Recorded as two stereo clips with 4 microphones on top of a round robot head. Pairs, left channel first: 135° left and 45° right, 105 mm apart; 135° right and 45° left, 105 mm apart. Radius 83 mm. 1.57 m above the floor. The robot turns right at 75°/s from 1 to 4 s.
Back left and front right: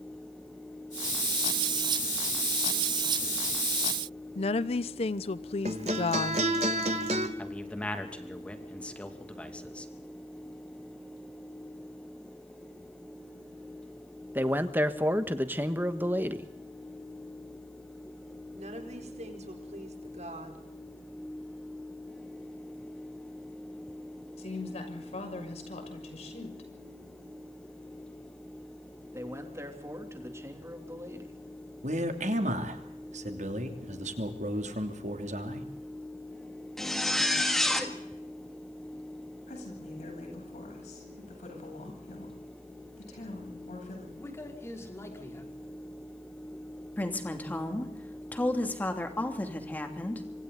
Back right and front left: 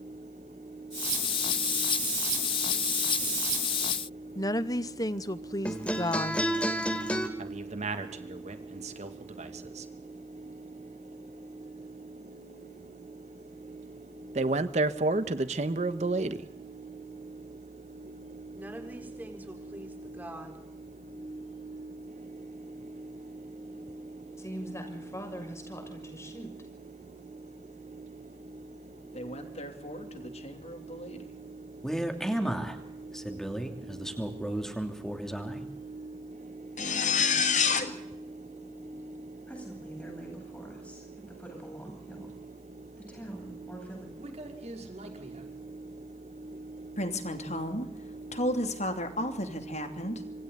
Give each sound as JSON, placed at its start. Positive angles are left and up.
{"t": 4.3, "sound": "a woman speaking", "azimuth_deg": 165, "distance_m": 0.7}
{"t": 5.7, "sound": "a guitar", "azimuth_deg": -60, "distance_m": 1.5}
{"t": 7.4, "sound": "a man speaking", "azimuth_deg": 55, "distance_m": 2.5}
{"t": 14.3, "sound": "a man speaking", "azimuth_deg": 25, "distance_m": 1.3}
{"t": 18.5, "sound": "a woman speaking", "azimuth_deg": -30, "distance_m": 4.5}
{"t": 24.4, "sound": "a woman speaking", "azimuth_deg": 160, "distance_m": 6.5}
{"t": 29.1, "sound": "a man speaking", "azimuth_deg": -110, "distance_m": 3.0}
{"t": 31.8, "sound": "a man speaking", "azimuth_deg": -50, "distance_m": 3.0}
{"t": 36.8, "sound": "a zipper", "azimuth_deg": -140, "distance_m": 1.6}
{"t": 39.5, "sound": "a woman speaking", "azimuth_deg": 145, "distance_m": 9.0}
{"t": 44.2, "sound": "a man speaking", "azimuth_deg": 70, "distance_m": 5.5}
{"t": 47.0, "sound": "a woman speaking", "azimuth_deg": -150, "distance_m": 3.0}